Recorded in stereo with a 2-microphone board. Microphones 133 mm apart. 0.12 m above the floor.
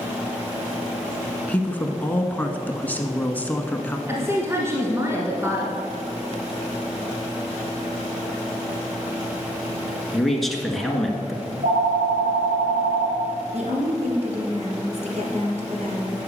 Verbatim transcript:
People from all parts of the Christian world sought her company. At the same time, she was my other part. You reached for the helmet. The only thing to do now is to get them to the van.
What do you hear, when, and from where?
1.5 s a woman speaking: 10° left (ahead or behind), 1.0 m
4.1 s a woman speaking: 20° right (ahead or behind), 1.5 m
10.1 s a man speaking: centre (ahead or behind), 1.7 m
11.4 s a phone ringing: 70° right (ahead or behind), 3.5 m
13.5 s a woman speaking: 55° right (ahead or behind), 2.5 m